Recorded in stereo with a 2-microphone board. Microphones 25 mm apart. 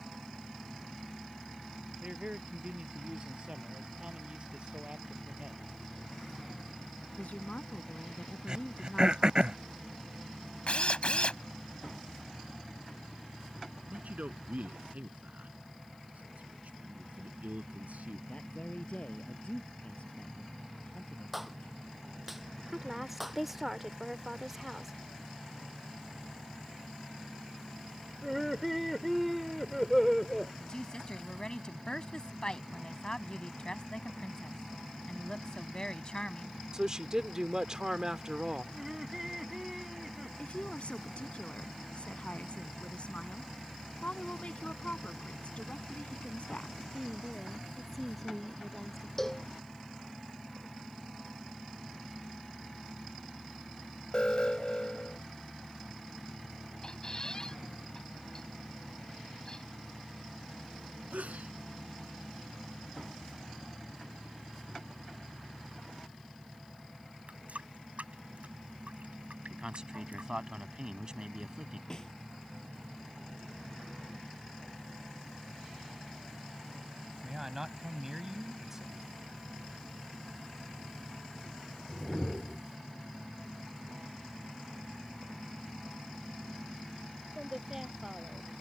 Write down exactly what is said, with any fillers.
They are very convenient to use in summer, as common yeast is so apt to ferment. It is remarkable that Evelyn did not... But you don't really think that. For the ill-conceived. That very day, a duke passed by. At last, they started for her father's house. The two sisters were ready to burst with spite when they saw Beauty dressed like a princess and looked so very charming. So she didn't do much harm after all. If you are so particular, said Hyacinth with a smile, Father will make you a proper prince directly he comes back. Being there, it seemed to me I danced a fool. Concentrate your thought on a pain which may be afflicting you. May I not come near you? Then the fair followed.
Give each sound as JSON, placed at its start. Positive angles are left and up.
{"t": 2.0, "sound": "a man speaking", "side_deg": -35}
{"t": 7.2, "sound": "a woman speaking", "side_deg": 80}
{"t": 8.5, "sound": "throat clearing", "side_deg": -30}
{"t": 10.7, "sound": "a drill", "side_deg": 55}
{"t": 13.9, "sound": "a man speaking", "side_deg": -80}
{"t": 18.3, "sound": "a man speaking", "side_deg": 55}
{"t": 21.3, "sound": "a clap", "side_deg": 0}
{"t": 22.7, "sound": "a woman speaking", "side_deg": -5}
{"t": 28.2, "sound": "laughter", "side_deg": 0}
{"t": 30.6, "sound": "a woman speaking", "side_deg": 30}
{"t": 36.7, "sound": "a woman speaking", "side_deg": -30}
{"t": 38.7, "sound": "laughter", "side_deg": -10}
{"t": 40.4, "sound": "a woman speaking", "side_deg": 55}
{"t": 46.9, "sound": "a woman speaking", "side_deg": 10}
{"t": 49.2, "sound": "a cowbell", "side_deg": 10}
{"t": 54.1, "sound": "an alarm", "side_deg": 30}
{"t": 56.8, "sound": "a squeak", "side_deg": 35}
{"t": 61.1, "sound": "a sneeze", "side_deg": -80}
{"t": 67.3, "sound": "a running tap", "side_deg": -75}
{"t": 69.5, "sound": "a man speaking", "side_deg": -30}
{"t": 71.9, "sound": "a snare drum", "side_deg": 30}
{"t": 77.2, "sound": "a man speaking", "side_deg": -20}
{"t": 81.9, "sound": "a whoosh", "side_deg": 40}
{"t": 87.3, "sound": "a woman speaking", "side_deg": -15}